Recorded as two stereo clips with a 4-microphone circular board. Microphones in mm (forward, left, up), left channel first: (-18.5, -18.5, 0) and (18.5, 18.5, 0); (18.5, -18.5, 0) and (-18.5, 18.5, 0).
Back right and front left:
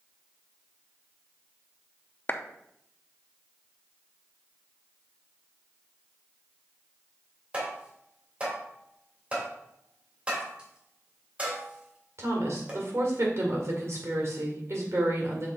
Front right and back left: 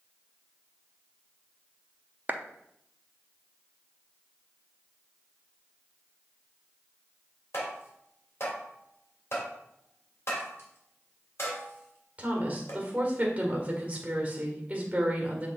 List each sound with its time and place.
2.3 s a clap: straight behind, 0.6 m
7.5 s tapping: 20° right, 2.5 m
12.2 s a woman speaking: 75° left, 2.0 m